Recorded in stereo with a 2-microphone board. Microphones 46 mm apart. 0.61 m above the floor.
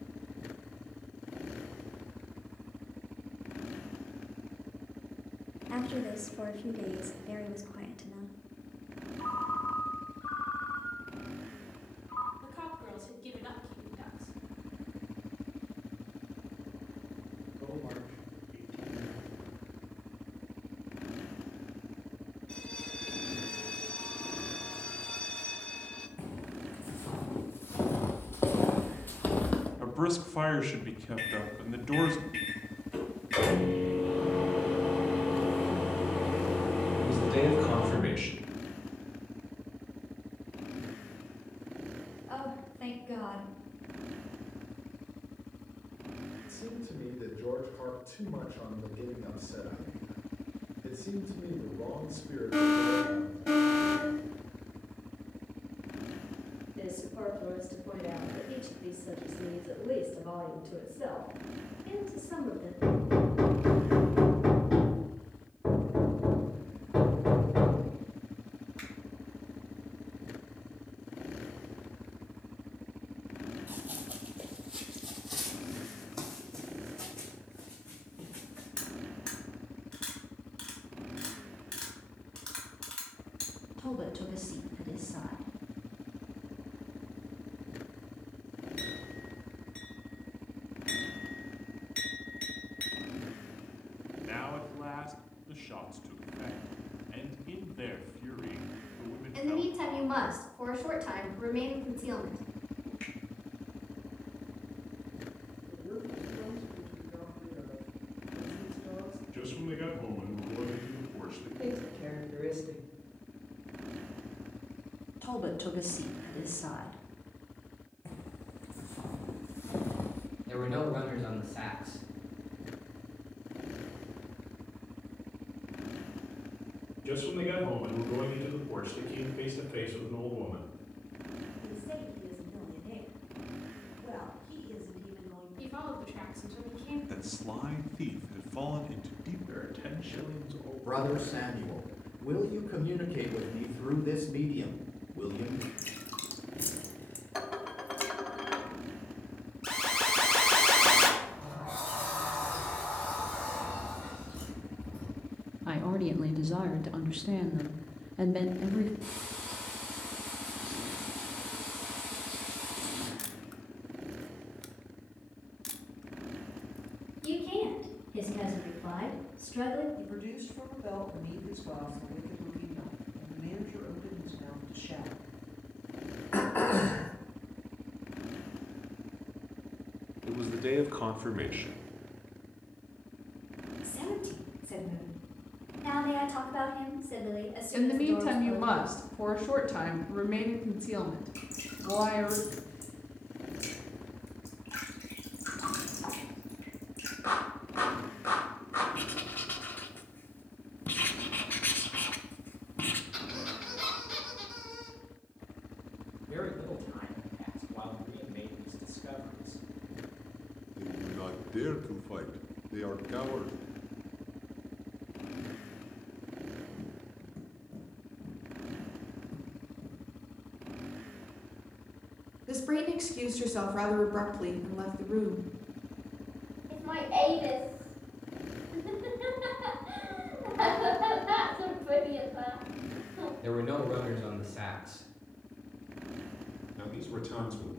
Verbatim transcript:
After this, for a few days, Barry was quiet enough. The cop girls had given up keeping ducks. Go March eighteen. A brisk fire should be kept up, and the doors... Day of confirmation. Oh, thank God. It seemed to me that George harped too much on the getting upset idea. It seemed to me the wrong spirit of the It is superfluous to point out that each of these subjects needs at least a volume to itself, and to some of them. Talbot took a seat at his side. Now at last, the shots took effect, and in their fury, the women... In the meantime, you must, for a short time, remain in concealment. Just when they got home and were going into the porch, they... It's characteristic. Talbot took a seat at his side. There were no runners on the sacks. Just when they got home and were going into the porch, they came face to face with an old woman. They say he is a millionaire. Well, he isn't even going... He followed the tracks until he came... That sly thief had fallen into deeper ten shillings over... Brother Samuel, will you communicate with me through this medium? William. I ardently desired to understand them, and meant every... You can't, his cousin replied, struggling. He produced from a belt beneath his glass a wicked-looking knife, and the manager opened his mouth to shout. It was the day of confirmation. Seventeen, said Moon. Now may I talk about him, said Lily. As soon In the, the meantime, you must, for a short time, remain in concealment. Why are... Very little time had passed while Maria made these discoveries. They do not dare to fight. They are cowards. Miss Brayton excused herself rather abruptly and left the room. It's my anus. That's so funny at that. There were no runners on the sacks. Now these were times when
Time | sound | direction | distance
5.7 | a woman speaking | 10° left (ahead or behind) | 0.9 m
9.2 | a ringtone | 60° left (ahead or behind) | 0.6 m
12.4 | a woman speaking | 10° left (ahead or behind) | 3 m
17.6 | a man speaking | 10° left (ahead or behind) | 3.5 m
22.5 | a bell | 25° left (ahead or behind) | 0.6 m
26.2 | footsteps | 45° left (ahead or behind) | 2 m
29.8 | a man speaking | 5° right (ahead or behind) | 0.8 m
31.2 | a microwave | 5° left (ahead or behind) | 3.5 m
37.0 | a man speaking | 5° left (ahead or behind) | 3.5 m
42.3 | a woman speaking | 30° left (ahead or behind) | 3 m
46.5 | a man speaking | 65° left (ahead or behind) | 1.9 m
52.5 | an alarm | 5° left (ahead or behind) | 2 m
56.8 | a woman speaking | 20° left (ahead or behind) | 4.5 m
62.8 | hammering | centre (ahead or behind) | 1.5 m
68.8 | a finger snap | 15° left (ahead or behind) | 3.5 m
73.7 | running footsteps | 45° right (ahead or behind) | 1.1 m
78.8 | cutlery clinking | 10° left (ahead or behind) | 2 m
83.8 | a woman speaking | 15° left (ahead or behind) | 1.0 m
88.8 | a clink | 25° left (ahead or behind) | 1.6 m
94.2 | a man speaking | 5° left (ahead or behind) | 0.9 m
99.3 | a woman speaking | 20° right (ahead or behind) | 1.8 m
103.0 | a finger snap | 25° left (ahead or behind) | 3 m
105.7 | a woman speaking | 10° right (ahead or behind) | 4 m
109.3 | a man speaking | 5° left (ahead or behind) | 3.5 m
111.6 | a man speaking | 15° right (ahead or behind) | 3 m
115.2 | a woman speaking | 50° left (ahead or behind) | 1.1 m
118.0 | footsteps | 60° left (ahead or behind) | 1.7 m
120.5 | a man speaking | centre (ahead or behind) | 4.5 m
127.0 | a man speaking | 50° left (ahead or behind) | 2.5 m
131.6 | a woman speaking | 30° left (ahead or behind) | 3.5 m
135.6 | a woman speaking | 5° left (ahead or behind) | 3 m
137.1 | a man speaking | centre (ahead or behind) | 0.8 m
139.5 | a man speaking | 5° left (ahead or behind) | 1.3 m
140.8 | a man speaking | 45° left (ahead or behind) | 1.6 m
145.6 | dripping | 45° left (ahead or behind) | 0.6 m
147.3 | dishes clattering | 10° right (ahead or behind) | 0.8 m
149.6 | an alarm | 15° left (ahead or behind) | 1.2 m
151.2 | a sliding door | 25° left (ahead or behind) | 4.5 m
155.7 | a woman speaking | 15° right (ahead or behind) | 0.7 m
159.0 | frying | 10° left (ahead or behind) | 4 m
163.2 | a camera shutter | 10° left (ahead or behind) | 0.6 m
167.2 | a woman speaking | 30° left (ahead or behind) | 4.5 m
170.0 | a woman speaking | 50° left (ahead or behind) | 3 m
176.3 | throat clearing | 50° left (ahead or behind) | 1.1 m
180.3 | a man speaking | 40° right (ahead or behind) | 0.7 m
183.8 | a woman speaking | 30° left (ahead or behind) | 1.9 m
185.8 | a woman speaking | 40° left (ahead or behind) | 2.5 m
187.7 | a woman speaking | 25° left (ahead or behind) | 0.8 m
191.3 | dripping | 70° left (ahead or behind) | 1.8 m
197.2 | a clap | 65° left (ahead or behind) | 1.9 m
198.9 | writing | 45° left (ahead or behind) | 0.6 m
203.1 | a squeak | 5° right (ahead or behind) | 3 m
206.3 | a man speaking | 55° left (ahead or behind) | 1.9 m
210.8 | a man speaking | 5° left (ahead or behind) | 0.7 m
216.7 | tapping | 50° left (ahead or behind) | 2 m
222.5 | a woman speaking | 5° right (ahead or behind) | 1.7 m
226.7 | laughter | 30° right (ahead or behind) | 1.3 m
233.4 | a man speaking | 10° right (ahead or behind) | 1.9 m
236.8 | a man speaking | 20° left (ahead or behind) | 2 m